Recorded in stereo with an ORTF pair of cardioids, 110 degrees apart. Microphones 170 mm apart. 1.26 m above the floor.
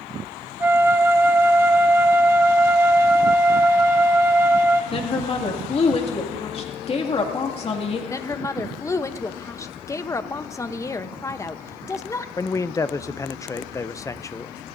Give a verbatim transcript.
Then her mother flew into a passion, gave her a box on the ear. Then her mother flew into a passion, gave her a box on the ear, and cried out, "Does not..." When we endeavour to penetrate their essential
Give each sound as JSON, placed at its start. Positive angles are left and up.
{"t": 0.6, "sound": "a flute", "azimuth_deg": -15, "distance_m": 1.2}
{"t": 4.9, "sound": "a woman speaking", "azimuth_deg": 35, "distance_m": 2.5}
{"t": 8.1, "sound": "a woman speaking", "azimuth_deg": 20, "distance_m": 0.9}
{"t": 12.4, "sound": "a man speaking", "azimuth_deg": 20, "distance_m": 0.5}